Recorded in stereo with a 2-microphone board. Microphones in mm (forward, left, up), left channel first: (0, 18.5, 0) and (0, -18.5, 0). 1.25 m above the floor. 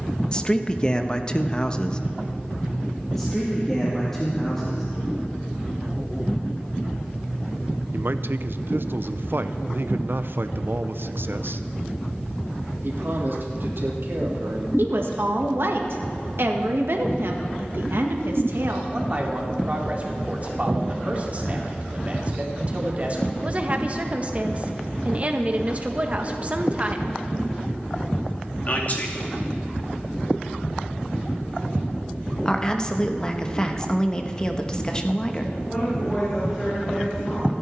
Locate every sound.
0.3 s a man speaking: 20° left (ahead or behind), 1.0 m
3.2 s a man speaking: 10° left (ahead or behind), 2 m
7.9 s a man speaking: 60° right (ahead or behind), 0.6 m
12.8 s a man speaking: 65° right (ahead or behind), 3 m
14.8 s a woman speaking: 70° right (ahead or behind), 1.9 m
18.9 s a man speaking: 35° right (ahead or behind), 2.5 m
23.4 s a woman speaking: 35° right (ahead or behind), 1.5 m
28.7 s a man speaking: 40° left (ahead or behind), 3 m
32.5 s a woman speaking: 20° left (ahead or behind), 1.3 m
35.7 s a woman speaking: 10° left (ahead or behind), 6.5 m